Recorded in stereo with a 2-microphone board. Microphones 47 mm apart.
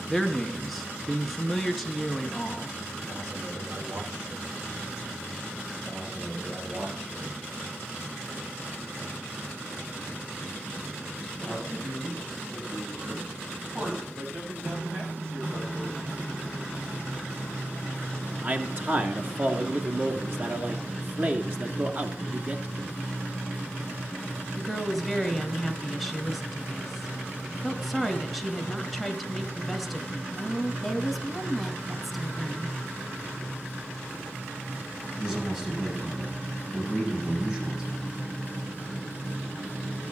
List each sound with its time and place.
0.1 s a man speaking: centre (ahead or behind), 1.4 m
3.1 s a man speaking: 70° right (ahead or behind), 4 m
5.9 s a man speaking: 20° right (ahead or behind), 5.5 m
11.4 s a man speaking: 15° right (ahead or behind), 6.5 m
14.2 s a man speaking: 60° right (ahead or behind), 5 m
18.4 s a man speaking: 40° right (ahead or behind), 1.5 m
24.6 s a woman speaking: centre (ahead or behind), 1.5 m
30.3 s a woman speaking: centre (ahead or behind), 1.6 m
35.2 s a man speaking: 15° right (ahead or behind), 5.5 m